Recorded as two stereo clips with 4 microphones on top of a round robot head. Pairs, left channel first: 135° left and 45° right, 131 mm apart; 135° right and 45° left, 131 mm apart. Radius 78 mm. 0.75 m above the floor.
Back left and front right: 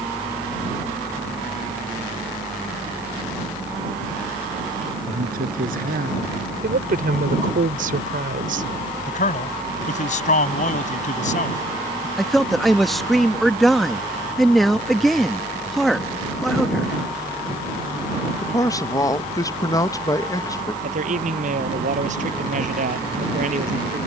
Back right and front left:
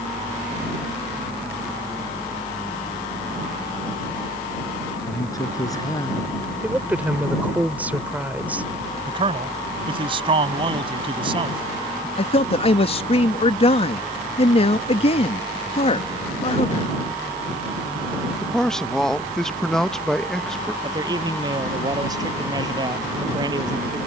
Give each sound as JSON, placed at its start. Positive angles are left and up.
{"t": 5.1, "sound": "a woman speaking", "azimuth_deg": -70}
{"t": 6.6, "sound": "a woman speaking", "azimuth_deg": -30}
{"t": 9.1, "sound": "a man speaking", "azimuth_deg": 100}
{"t": 12.2, "sound": "a man speaking", "azimuth_deg": -140}
{"t": 18.4, "sound": "a man speaking", "azimuth_deg": 145}
{"t": 20.8, "sound": "a man speaking", "azimuth_deg": -15}